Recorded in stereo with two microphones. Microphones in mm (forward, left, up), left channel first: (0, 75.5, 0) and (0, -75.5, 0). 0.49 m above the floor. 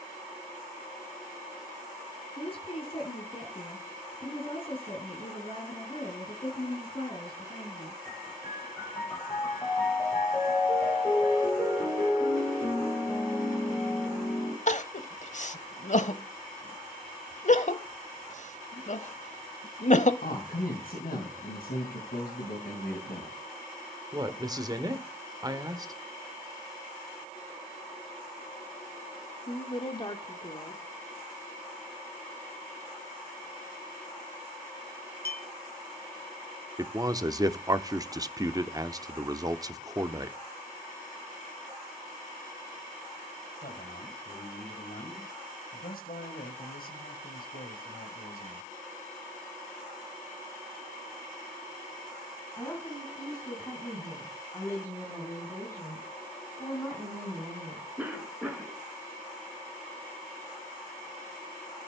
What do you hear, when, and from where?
2.4 s a woman speaking: 35° left (ahead or behind), 9.5 m
8.1 s a piano: 15° left (ahead or behind), 8 m
14.7 s crying: 50° left (ahead or behind), 0.9 m
20.2 s a man speaking: 65° left (ahead or behind), 4 m
24.1 s a woman speaking: 25° right (ahead or behind), 1.5 m
29.5 s a woman speaking: 35° left (ahead or behind), 1.3 m
35.2 s a clink: 80° left, 2.5 m
36.8 s a man speaking: 25° right (ahead or behind), 0.7 m
43.6 s a man speaking: 70° left (ahead or behind), 4 m
45.7 s a man speaking: 70° left (ahead or behind), 2.5 m
52.6 s a woman speaking: 15° left (ahead or behind), 5 m
58.0 s a cough: 10° right (ahead or behind), 5 m